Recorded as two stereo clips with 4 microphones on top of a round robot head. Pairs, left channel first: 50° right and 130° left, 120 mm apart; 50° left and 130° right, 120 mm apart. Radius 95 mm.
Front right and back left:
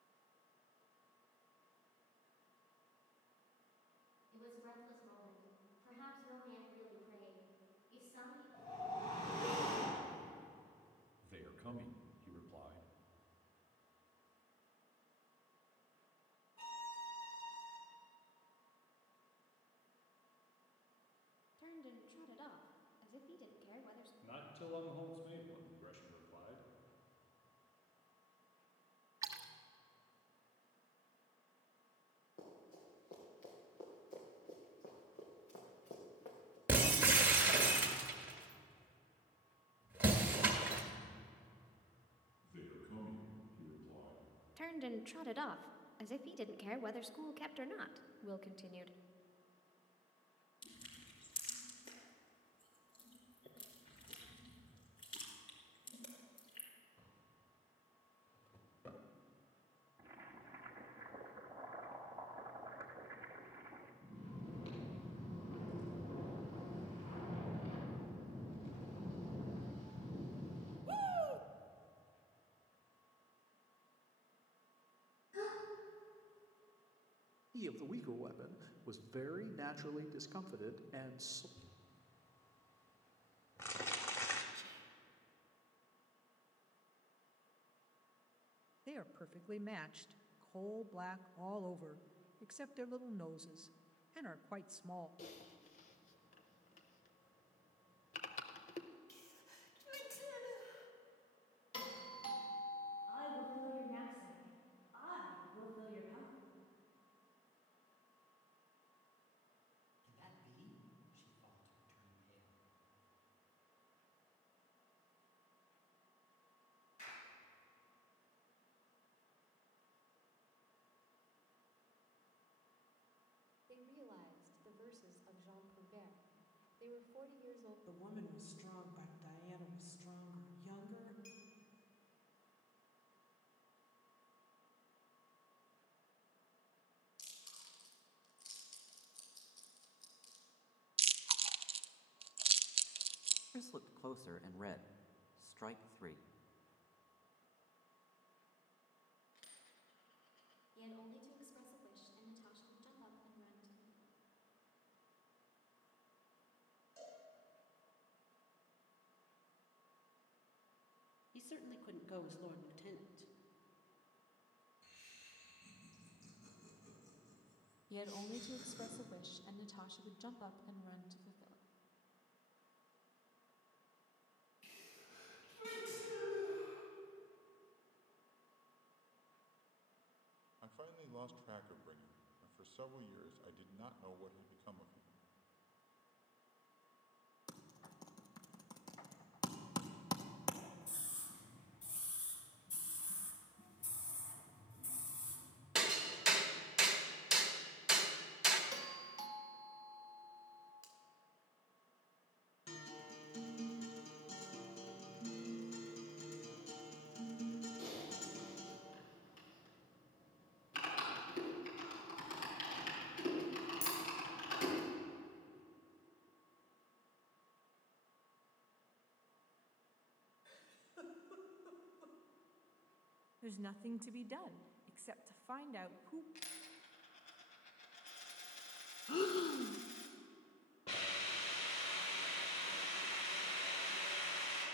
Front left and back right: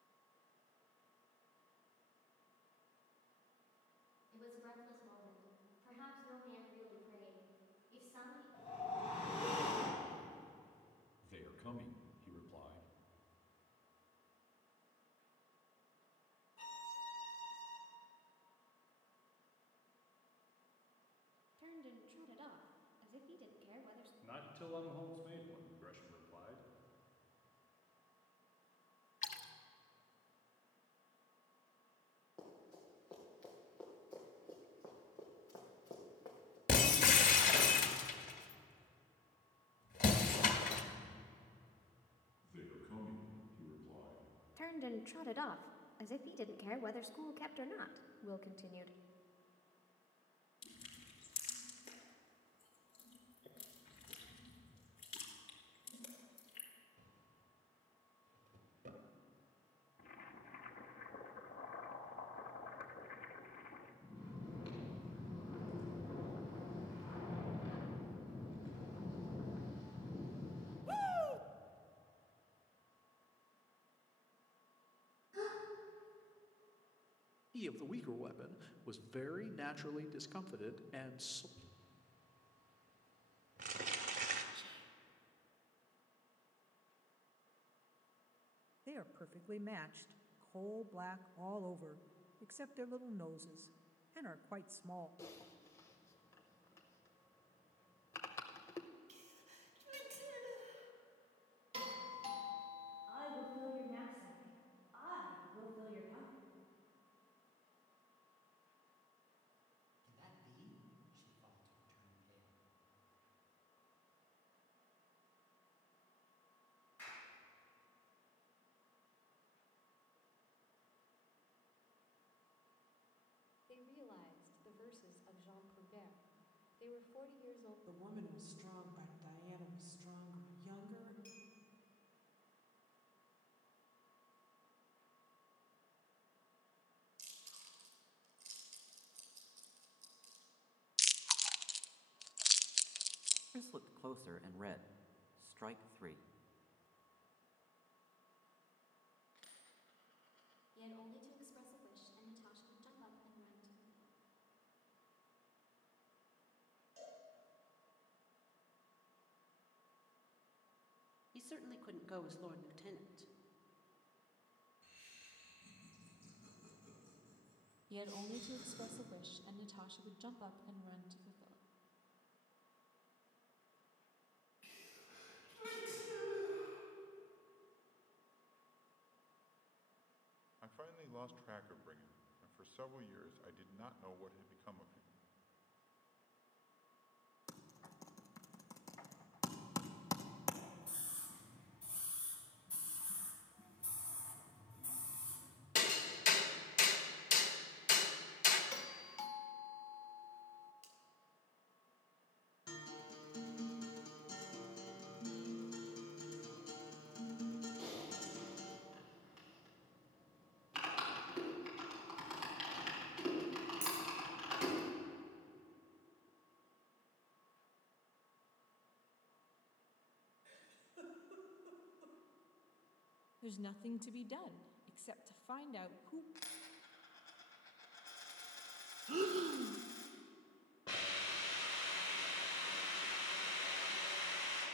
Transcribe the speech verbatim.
It was a breathless moment. Perhaps Romeo had really prayed. If somebody... They are coming, he replied. Turned and trotted off, as if he didn't care whether... Not until I'm Holmes made one, Gresham replied. They are coming, he replied. Turned and trotted off, as if he didn't care whether school kept or not, Will continued. Of the weaker weapon was very naturally discomfited and sl- They are perfectly matched, coal black all over, except their little noses, and are quite small. I will fill your knapsack. I will fill your cup. She faltered, turning pale. They realized the verses of Jean Prouvaire. They were forty years old. The woman was strong, but Diana was stronger, younger. Chris looked closer and read, strike three. He had only to express a wish, and Natasha would jump up and run to him. He certainly couldn't go as Lord Lieutenant. He had only to express a wish, and Natasha would jump up and run to fulfill it. I finally lost track of Brigham, and for several years I did not know what had become of him. There's nothing to be done except to find out who...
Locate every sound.
4.3 s a woman speaking: 35° right, 6 m; by 8.4 s 65° right, 8 m
8.5 s a whoosh: 5° left, 4 m
11.2 s a man speaking: 55° left, 1.7 m
16.6 s a violin: straight ahead, 3.5 m
21.6 s a woman speaking: 95° right, 1.5 m
24.2 s a man speaking: 30° right, 1.9 m
29.2 s a splash: 70° left, 1.2 m
32.4 s running footsteps: 40° right, 5.5 m; by 36.6 s 5° right, 3 m
36.7 s breaking glass: 55° left, 1.6 m
42.4 s a man speaking: 40° right, 6.5 m
44.6 s a woman speaking: 45° left, 1.0 m
50.6 s crushing: 5° left, 2.5 m
57.0 s a drawer: 120° right, 1.6 m
60.0 s boiling: 65° left, 1.3 m
64.0 s snoring: 10° right, 6 m
70.9 s a shout: 140° left, 1.0 m
75.3 s a gasp: 70° right, 4.5 m
77.5 s a man speaking: 140° left, 0.9 m
81.6 s crumpling: 120° right, 1.2 m
84.5 s whispering: 170° right, 1.1 m
88.9 s a woman speaking: 155° right, 0.5 m
95.2 s typing on a keyboard: 20° right, 0.7 m
99.1 s a sneeze: 110° right, 3 m
101.7 s a doorbell: 90° right, 3 m
103.1 s a woman speaking: 55° right, 3.5 m
110.0 s a man speaking: 75° right, 4 m
117.0 s a clap: 30° right, 7 m
123.7 s a woman speaking: 80° left, 1.8 m
127.9 s a woman speaking: 80° right, 2.5 m
131.2 s a clink: 30° right, 3.5 m
137.2 s chewing: 105° right, 3 m
141.0 s chewing: 140° left, 0.5 m
143.5 s a man speaking: 80° right, 0.7 m
149.3 s a dropped coin: 35° right, 2.5 m
150.8 s a woman speaking: straight ahead, 3 m
157.0 s a cowbell: 110° right, 6.5 m
161.3 s a woman speaking: 45° right, 1.3 m
164.8 s laughter: 55° right, 7.5 m
167.9 s a woman speaking: 95° right, 1.0 m
174.6 s a sneeze: 25° right, 6 m
180.6 s a man speaking: 155° left, 0.9 m
187.5 s typing on a keyboard: 5° right, 1.0 m
190.8 s a scream: 35° right, 4.5 m
195.8 s hammering: 45° left, 1.4 m
198.7 s a doorbell: 100° left, 1.4 m
200.8 s a finger snap: 110° right, 2 m
202.7 s a guitar: 10° right, 2.5 m
207.8 s typing on a keyboard: 45° right, 4 m
213.8 s a dropped coin: 115° right, 5 m
220.4 s a giggle: 105° right, 3 m
223.4 s a woman speaking: 65° left, 0.6 m
226.3 s a dropped coin: 20° right, 1.9 m
229.1 s breathing: 95° right, 0.6 m
230.9 s a hiss: 10° right, 6 m